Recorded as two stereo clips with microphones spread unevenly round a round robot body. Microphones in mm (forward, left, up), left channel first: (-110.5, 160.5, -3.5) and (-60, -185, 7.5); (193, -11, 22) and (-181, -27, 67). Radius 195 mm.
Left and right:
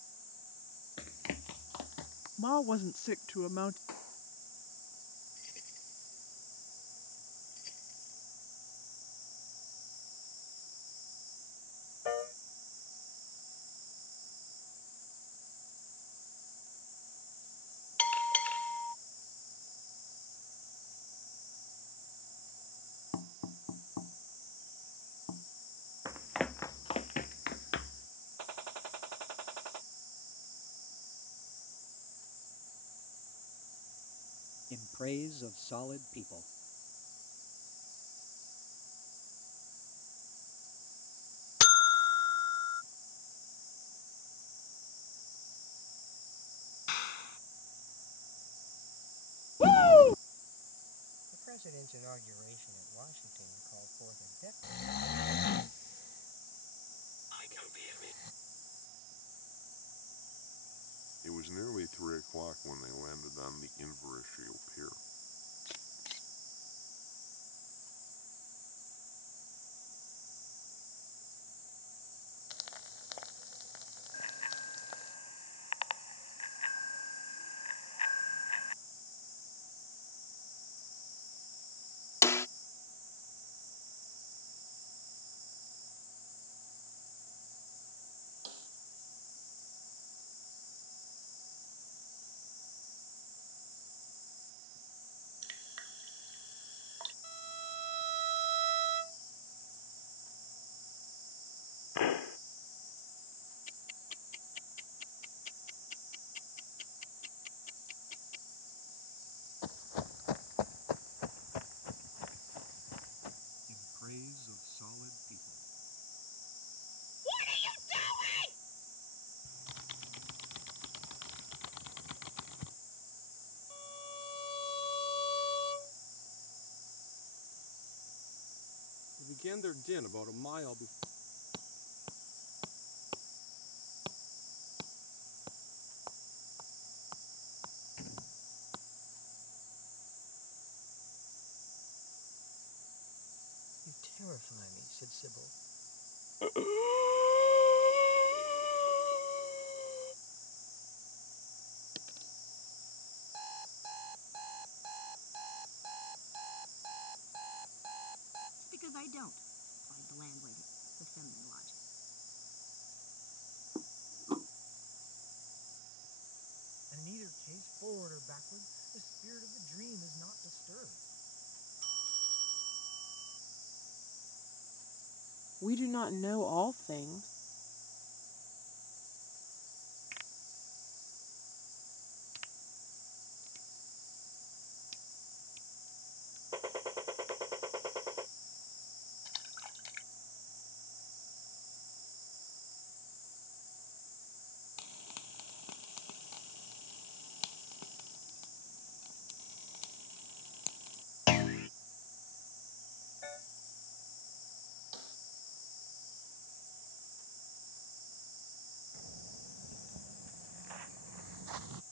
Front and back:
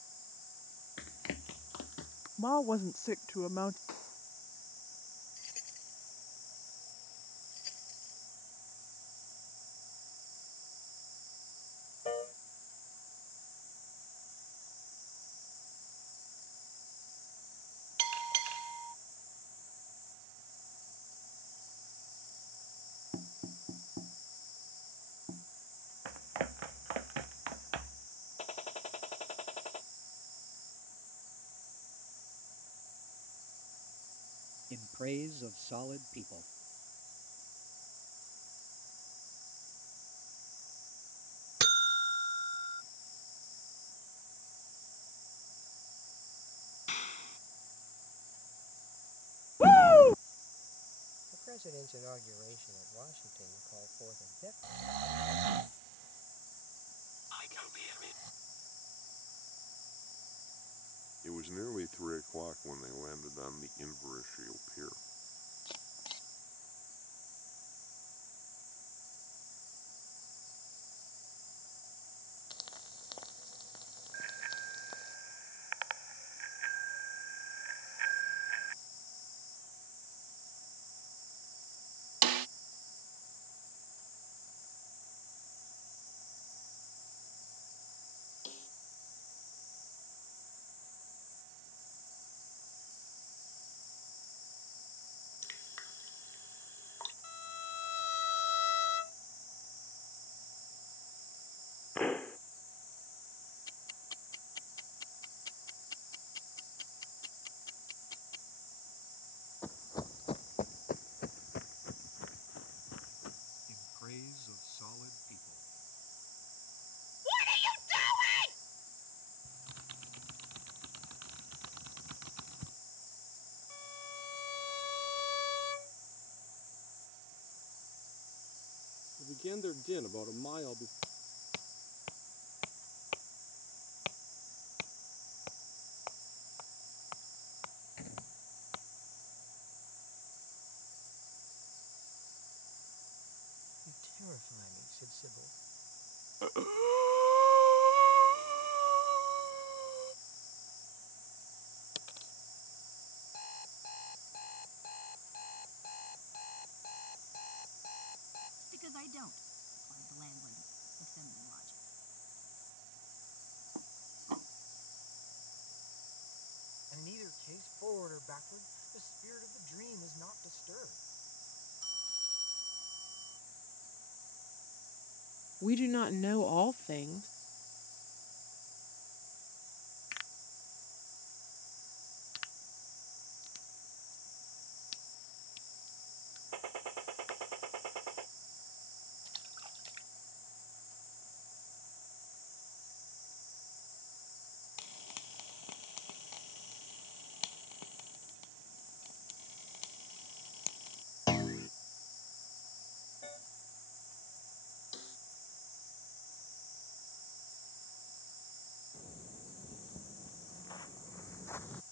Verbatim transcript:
Ma wasn't sick to amount. In praise of solid people. Woo! The president's inauguration at Washington called forth a declaration. I can be a man. It was nearly three o'clock when they landed on the Inverashiel Pier. Praise of solid people. What are you doing? They began their din about a mile before. You terrify me, said Sybil. Because I don't, replied the landlady, the feminine logic. And in either case, forward or backward, the spirit of the dream is not disturbed. We do not know all things.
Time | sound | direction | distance
1.0 | running footsteps | 40° left | ?
2.4 | a woman speaking | 75° left | ?
3.9 | a pop | 50° left | ?
5.4 | keys jangling | 30° left | ?
12.1 | a piano | 75° left | ?
18.0 | a bell | 175° right | ?
23.1 | knocking | 115° left | ?
26.1 | running footsteps | 160° right | ?
28.4 | a gunshot | 60° right | ?
34.7 | a man speaking | 125° left | ?
41.6 | a buzzer | 115° left | ?
46.9 | a clap | 75° left | ?
49.6 | a shout | 60° left | ?
51.3 | a man speaking | 95° right | ?
54.6 | snoring | 165° left | ?
57.3 | whispering | 35° left | ?
61.2 | a man speaking | 85° left | ?
65.7 | a camera shutter | 65° left | ?
72.5 | frying | 80° left | ?
74.1 | a bicycle bell | 170° left | ?
82.2 | a snare drum | 175° left | ?
88.5 | a snare drum | 70° right | ?
95.4 | dripping | 80° right | ?
97.2 | a violin | 55° right | ?
102.0 | a pop | 90° left | ?
103.7 | ticking | 60° left | ?
109.6 | running footsteps | 90° left | ?
113.7 | a man speaking | 30° right | ?
117.2 | a shout | 25° left | ?
119.5 | typing on a keyboard | 130° left | ?
123.7 | a violin | 25° left | ?
129.2 | a man speaking | 75° left | ?
131.0 | hammering | straight ahead | ?
138.0 | a door slam | 45° left | ?
143.8 | a man speaking | 135° left | ?
146.4 | breathing | 155° left | ?
151.9 | breaking glass | 10° right | ?
153.3 | an alarm clock | 65° right | ?
158.6 | a woman speaking | 135° left | ?
163.8 | dishes clattering | 160° right | ?
166.9 | a man speaking | 20° right | ?
171.8 | a bell | 95° right | ?
175.6 | a woman speaking | 30° left | ?
180.1 | a pop | 15° right | ?
186.5 | a gunshot | 160° right | ?
189.2 | a splash | 105° left | ?
194.8 | frying | 45° left | ?
201.3 | a clunk | 80° left | ?
203.2 | a piano | 80° left | ?
204.9 | a snare drum | 60° right | ?
208.9 | footsteps | 75° right | ?